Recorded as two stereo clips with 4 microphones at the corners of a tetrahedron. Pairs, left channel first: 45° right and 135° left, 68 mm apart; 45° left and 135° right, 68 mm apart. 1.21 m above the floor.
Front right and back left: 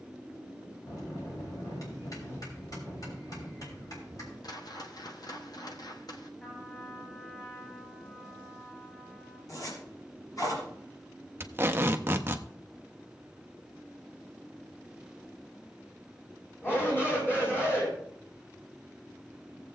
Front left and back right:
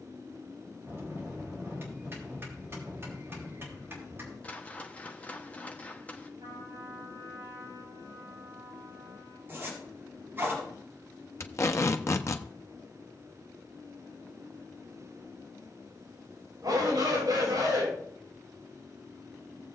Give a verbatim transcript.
Namaste.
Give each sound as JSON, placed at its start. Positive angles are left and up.
{"t": 0.8, "sound": "a bell", "azimuth_deg": -80, "distance_m": 3.5}
{"t": 4.4, "sound": "a whoosh", "azimuth_deg": -25, "distance_m": 1.1}
{"t": 6.4, "sound": "a trumpet", "azimuth_deg": -115, "distance_m": 6.5}
{"t": 9.5, "sound": "a zipper", "azimuth_deg": -75, "distance_m": 4.5}
{"t": 11.4, "sound": "tape being pulled", "azimuth_deg": 85, "distance_m": 0.7}
{"t": 16.6, "sound": "a shout", "azimuth_deg": -105, "distance_m": 5.0}